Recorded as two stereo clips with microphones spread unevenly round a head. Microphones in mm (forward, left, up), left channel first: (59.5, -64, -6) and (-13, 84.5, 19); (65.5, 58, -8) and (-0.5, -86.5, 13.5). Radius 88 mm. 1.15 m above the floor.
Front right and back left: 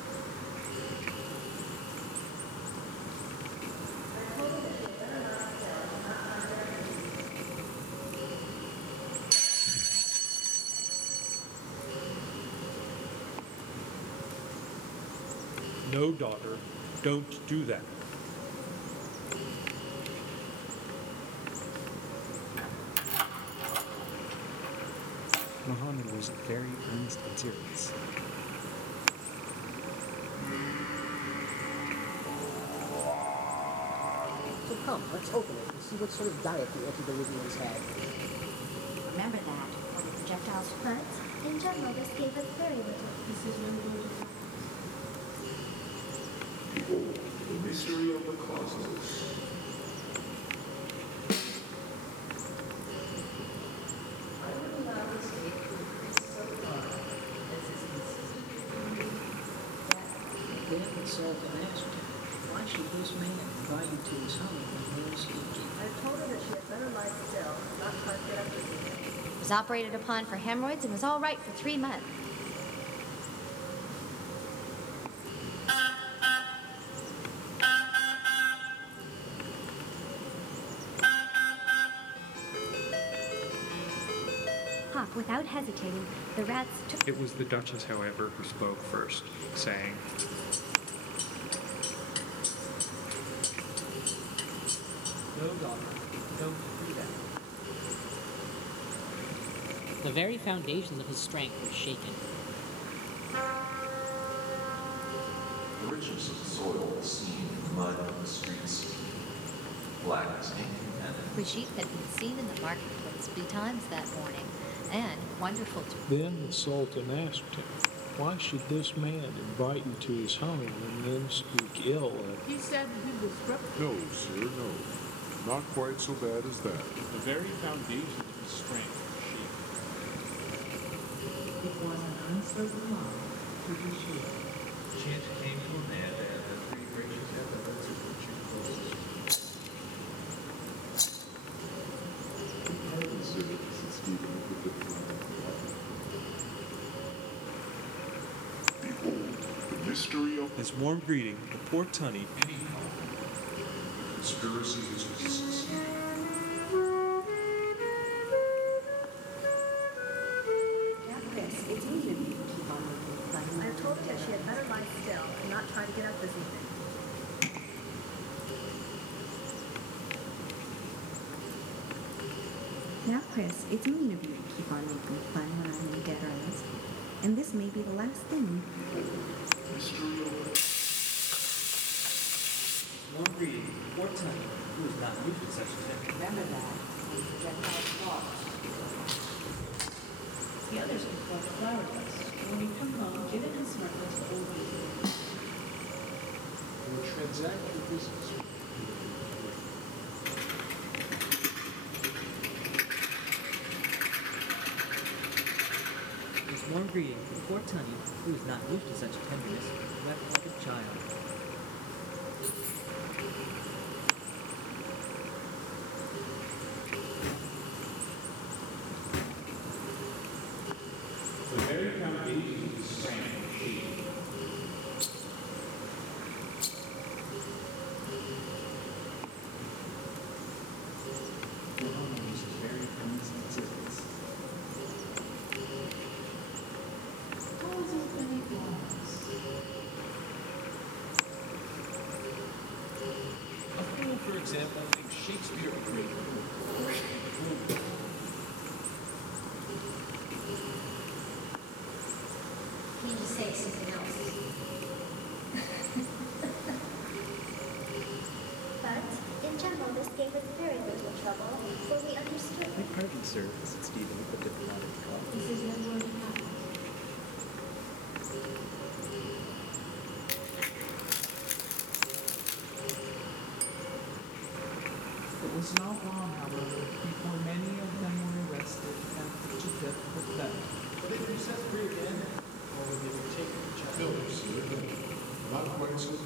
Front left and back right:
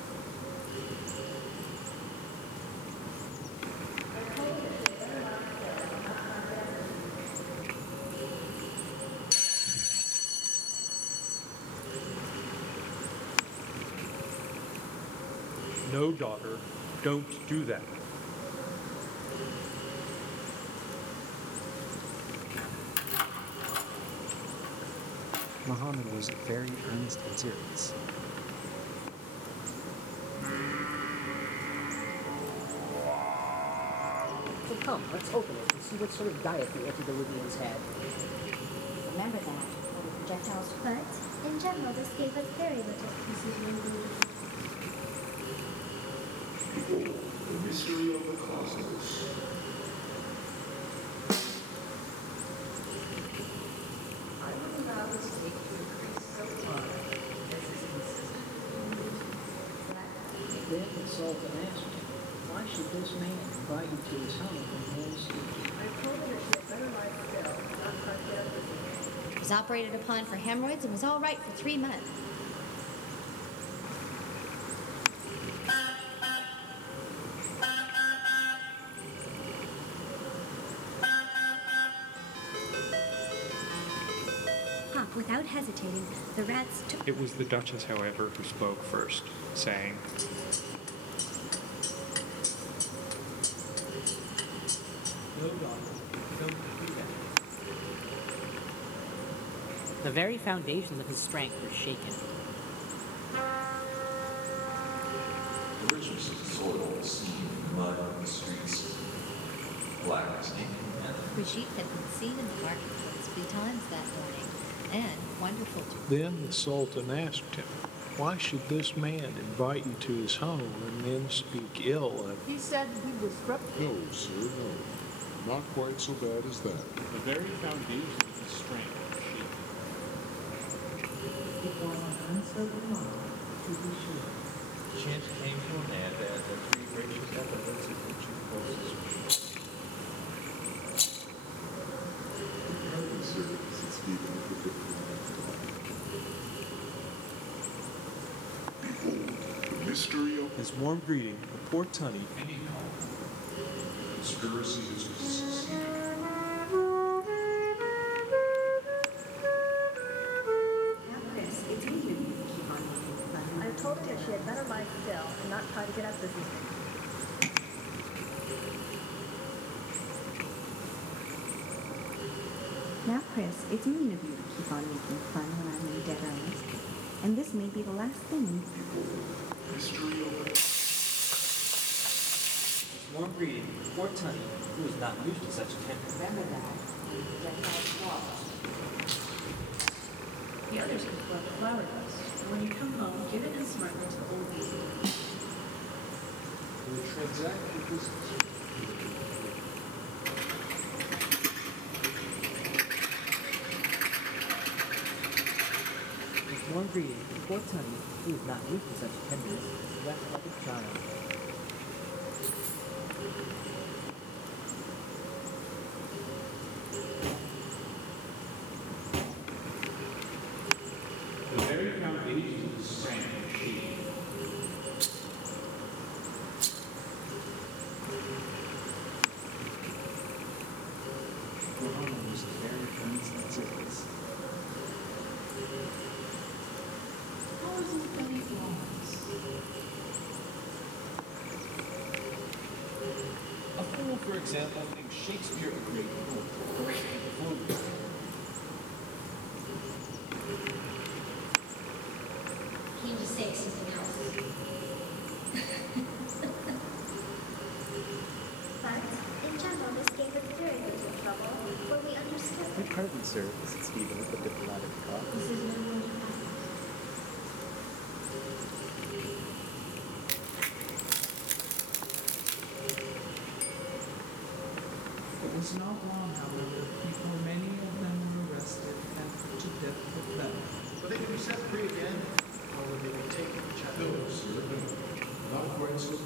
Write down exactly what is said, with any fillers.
No, daughter, don't do that. Muhammad was very earnest and serious. So come, let's open it and see what sort of diet the antediluvians had. Remember that, when the projectiles... But, in general, this gave us very little. The mystery of the cosmos. Itself and asked him, why should this man invite you to his home when he is speaking? I told her that she had better lie still, not try to get up to see him. He was operated upon for hemorrhoids and was all right for three months. Hop, without hesitating, the rats took... It was the Duchess, however, who spoke first, saying... No, daughter, don't do that. The very foundations of his strength were shaken. The richness of the soil, the steam, the mud on the streets, black as ink. The sheep had been seen in the marketplace betimes that morning, and wonderful to... Then the Sultan asked him, why should this man invite you to his home and then speak ill of... He said he was struck. No, sir, no. Not quite so bad as that. The very foundations of his strength were shaken. It was an unspoken law to be sure. Chant came to an end as the three gracious evidence of which you closest. The mystery of his warm greeting, the poor tunny. Conspiracy was Now, Chris, it's mean of you to keep on making fun when I'm in dead earnest. And this may be the last thing. One greeting, poor Tunny, who was not used to such a temper. Remember that, when you get out lost. The others are called the flower dust. When you come home, give it a smart one to old people. We'll transact your business. One greeting, poor Tunny, who was not used to such tenderness, wept like a child. The very foundations of his strength were shaken. Muhammad was very earnest and serious. A fool, for example, thinks Shakespeare a great fool. Can you say something else? But, in general, this gave us very little trouble, for we understood. My pardon, sir, said Stephen with a diplomatic cough. This is no word of mouth. It was not long, however, before many of them were arrested and put to death for theft. But they could be set free again, or would they be taken to chapel? No, sir, not quite so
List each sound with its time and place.
4.1 s a woman speaking: 135° left, 9.5 m
9.3 s a bell: 80° left, 0.9 m
15.9 s a woman speaking: 155° left, 0.7 m
22.6 s keys jangling: 70° left, 1.8 m
25.6 s a man speaking: 45° right, 0.5 m
30.3 s singing: 125° right, 4 m
34.7 s a man speaking: 5° right, 0.9 m
39.1 s a woman speaking: 135° left, 1.7 m
40.8 s a woman speaking: 80° right, 1.4 m
43.3 s a woman speaking: 110° left, 6.5 m
46.7 s a man speaking: 145° right, 3 m
51.3 s a snare drum: 40° right, 1.3 m
54.4 s a woman speaking: 130° right, 5.5 m
60.7 s a man speaking: 150° left, 2.0 m
65.8 s a woman speaking: 100° left, 2 m
69.4 s a woman speaking: 20° left, 1.2 m
75.7 s a car horn: 140° left, 2.5 m
82.2 s a ringtone: 110° right, 3 m
84.9 s a woman speaking: 160° right, 0.8 m
87.1 s a man speaking: 75° right, 1.0 m
90.1 s scissors: 5° right, 1.7 m
95.3 s a woman speaking: 85° left, 1.8 m
100.0 s a man speaking: 10° right, 0.7 m
103.3 s a trumpet: straight behind, 5 m
105.8 s a man speaking: 175° right, 10 m
111.4 s a woman speaking: 25° left, 1.4 m
116.1 s a man speaking: 15° right, 0.9 m
122.5 s a woman speaking: 40° right, 1.1 m
123.8 s a man speaking: 35° left, 0.9 m
127.1 s a man speaking: straight behind, 1.2 m
131.6 s a woman speaking: 155° left, 4 m
134.9 s a man speaking: 55° right, 6 m
139.3 s a rattle: 10° left, 0.6 m
142.7 s a man speaking: 140° right, 8.5 m
148.8 s a man speaking: 150° right, 1.5 m
150.6 s a man speaking: 95° left, 0.6 m
152.4 s a man speaking: 155° left, 7 m
155.2 s a flute: 40° right, 1.3 m
161.0 s a woman speaking: 80° left, 4.5 m
163.6 s a woman speaking: 145° left, 1.2 m
167.4 s tapping: 75° right, 2.5 m
173.1 s a woman speaking: 155° left, 0.9 m
178.7 s a man speaking: 130° right, 5.5 m
180.6 s frying: 50° right, 3 m
182.9 s a man speaking: 50° right, 3 m
186.1 s a woman speaking: 170° left, 4.5 m
187.6 s chewing: 155° right, 4 m
190.7 s a woman speaking: 115° right, 5 m
195.0 s a snare drum: 135° right, 1.3 m
196.8 s a man speaking: 170° left, 2.5 m
200.2 s typing on a keyboard: 85° right, 7.5 m
206.5 s a man speaking: 135° left, 0.9 m
212.4 s a dropped coin: 160° right, 6.5 m
217.2 s knocking: 60° right, 1.0 m
221.5 s a man speaking: 135° right, 7 m
225.0 s a rattle: 120° right, 0.5 m
231.8 s a man speaking: 100° right, 5 m
237.6 s a woman speaking: 125° right, 4 m
243.8 s a man speaking: 80° right, 6 m
246.6 s throat clearing: 165° left, 7 m
253.0 s a woman speaking: 165° right, 9.5 m
255.5 s a giggle: 145° right, 2.0 m
258.8 s a woman speaking: 85° left, 6 m
262.8 s a man speaking: 40° right, 1.2 m
265.3 s a woman speaking: 155° right, 5 m
270.3 s a crack: 105° right, 1.5 m
273.6 s a bell: 115° left, 1.5 m
275.4 s a woman speaking: 150° right, 1.6 m
281.0 s a man speaking: 120° right, 9 m
284.0 s a man speaking: 105° left, 8.5 m